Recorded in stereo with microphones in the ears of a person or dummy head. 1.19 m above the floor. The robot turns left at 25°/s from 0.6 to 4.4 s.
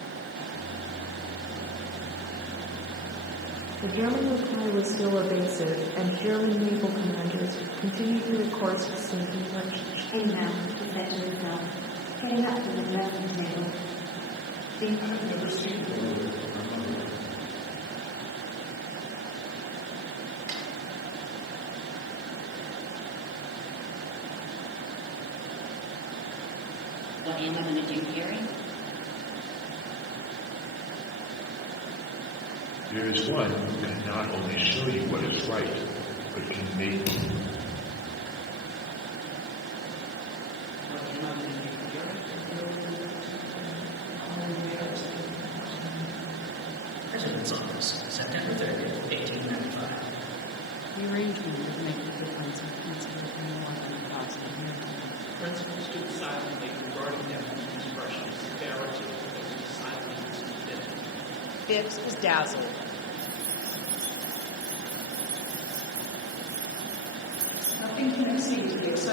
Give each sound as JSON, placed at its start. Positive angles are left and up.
{"t": 3.8, "sound": "a woman speaking", "side_deg": -25, "distance_m": 0.8}
{"t": 10.1, "sound": "a woman speaking", "side_deg": 20, "distance_m": 2.5}
{"t": 15.0, "sound": "a man speaking", "side_deg": 45, "distance_m": 2.5}
{"t": 20.5, "sound": "a snare drum", "side_deg": -35, "distance_m": 1.4}
{"t": 27.2, "sound": "a woman speaking", "side_deg": -30, "distance_m": 1.7}
{"t": 32.9, "sound": "a man speaking", "side_deg": 5, "distance_m": 1.9}
{"t": 37.1, "sound": "a thud", "side_deg": 45, "distance_m": 2.5}
{"t": 40.9, "sound": "a woman speaking", "side_deg": -50, "distance_m": 4.5}
{"t": 42.3, "sound": "a woman speaking", "side_deg": -40, "distance_m": 4.5}
{"t": 47.1, "sound": "a man speaking", "side_deg": -75, "distance_m": 2.5}
{"t": 51.0, "sound": "a woman speaking", "side_deg": 50, "distance_m": 0.7}
{"t": 55.3, "sound": "a woman speaking", "side_deg": 0, "distance_m": 3.0}
{"t": 61.7, "sound": "a woman speaking", "side_deg": 70, "distance_m": 0.6}
{"t": 63.2, "sound": "keys jangling", "side_deg": -40, "distance_m": 4.5}
{"t": 67.8, "sound": "a woman speaking", "side_deg": 80, "distance_m": 4.5}